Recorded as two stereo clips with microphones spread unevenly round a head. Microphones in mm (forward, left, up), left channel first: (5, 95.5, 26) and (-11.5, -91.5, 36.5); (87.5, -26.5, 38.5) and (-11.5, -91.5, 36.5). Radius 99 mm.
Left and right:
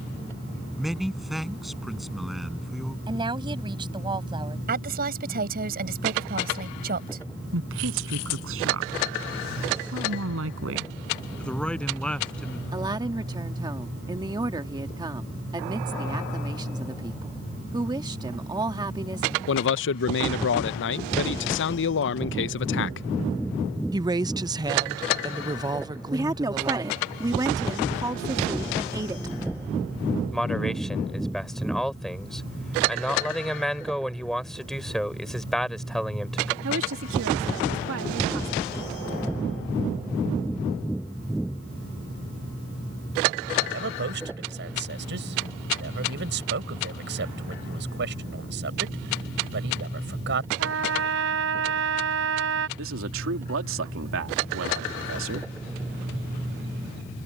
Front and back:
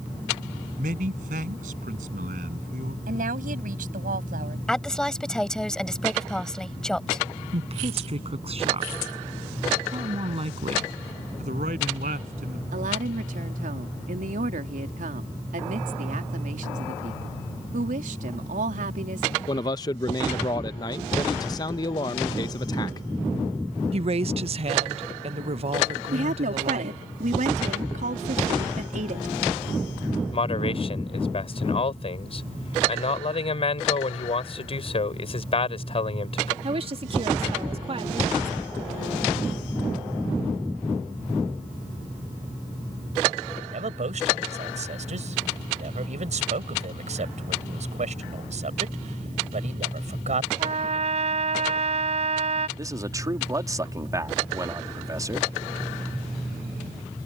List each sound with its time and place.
0.8 s a man speaking: 175° left
3.1 s a woman speaking: 160° right
4.7 s a woman speaking: 50° right
7.5 s a woman speaking: 115° right
11.4 s a man speaking: 170° left
12.7 s a woman speaking: 165° right
19.5 s a man speaking: 95° left
23.9 s a woman speaking: 165° right
26.1 s a woman speaking: 165° right
30.3 s a man speaking: 5° right
36.6 s a woman speaking: 110° right
43.6 s a man speaking: 125° right
50.6 s a trumpet: 120° right
52.8 s a man speaking: 85° right